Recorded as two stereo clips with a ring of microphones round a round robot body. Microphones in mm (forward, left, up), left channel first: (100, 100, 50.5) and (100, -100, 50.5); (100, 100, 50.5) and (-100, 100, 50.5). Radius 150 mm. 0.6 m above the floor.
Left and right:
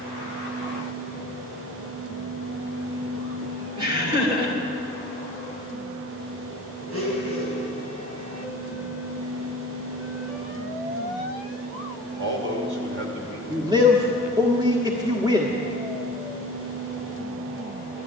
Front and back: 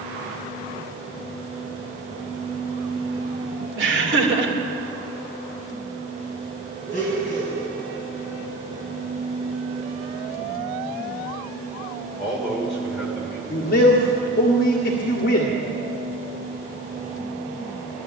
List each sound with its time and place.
3.8 s laughter: 160° right, 2.5 m
6.9 s a blender: 120° right, 5.5 m
12.2 s a man speaking: 90° right, 2.5 m
13.5 s a man speaking: 25° right, 1.5 m